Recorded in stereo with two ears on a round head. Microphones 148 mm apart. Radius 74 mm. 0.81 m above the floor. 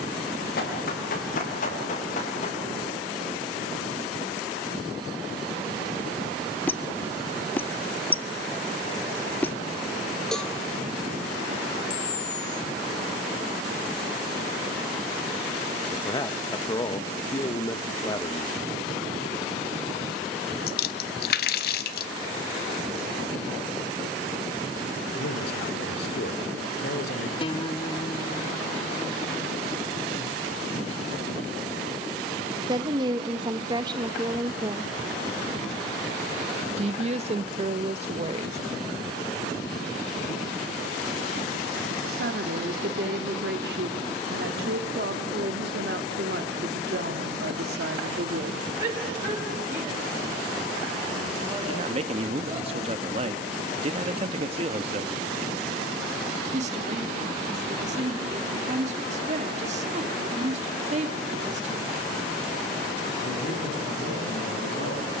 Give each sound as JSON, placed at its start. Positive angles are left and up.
{"t": 0.6, "sound": "running footsteps", "side_deg": 60, "distance_m": 7.0}
{"t": 6.7, "sound": "a squeak", "side_deg": 10, "distance_m": 0.8}
{"t": 10.3, "sound": "a cowbell", "side_deg": 5, "distance_m": 2.5}
{"t": 11.9, "sound": "a camera shutter", "side_deg": 45, "distance_m": 1.4}
{"t": 15.9, "sound": "a man speaking", "side_deg": 25, "distance_m": 0.9}
{"t": 20.7, "sound": "a splash", "side_deg": 60, "distance_m": 1.2}
{"t": 25.1, "sound": "a man speaking", "side_deg": 70, "distance_m": 2.5}
{"t": 27.4, "sound": "a guitar", "side_deg": 30, "distance_m": 1.0}
{"t": 32.7, "sound": "a woman speaking", "side_deg": -25, "distance_m": 1.1}
{"t": 36.8, "sound": "a woman speaking", "side_deg": -40, "distance_m": 0.5}
{"t": 42.0, "sound": "a woman speaking", "side_deg": -65, "distance_m": 1.5}
{"t": 48.8, "sound": "a shout", "side_deg": -25, "distance_m": 6.0}
{"t": 51.6, "sound": "a man speaking", "side_deg": -35, "distance_m": 1.3}
{"t": 56.5, "sound": "a woman speaking", "side_deg": -45, "distance_m": 2.5}
{"t": 63.2, "sound": "a man speaking", "side_deg": 55, "distance_m": 8.5}